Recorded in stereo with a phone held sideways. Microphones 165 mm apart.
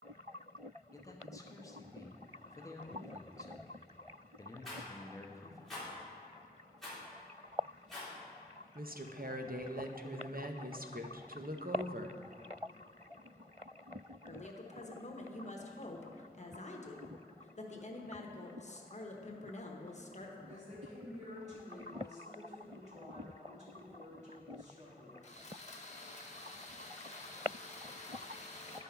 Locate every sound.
0.9 s a man speaking: 20° left (ahead or behind), 0.8 m
4.7 s a rattle: centre (ahead or behind), 2.5 m
8.8 s a woman speaking: 60° right (ahead or behind), 0.6 m
14.3 s a woman speaking: 45° left (ahead or behind), 1.0 m
20.5 s a woman speaking: 45° right (ahead or behind), 2 m
25.2 s sawing: 45° left (ahead or behind), 0.8 m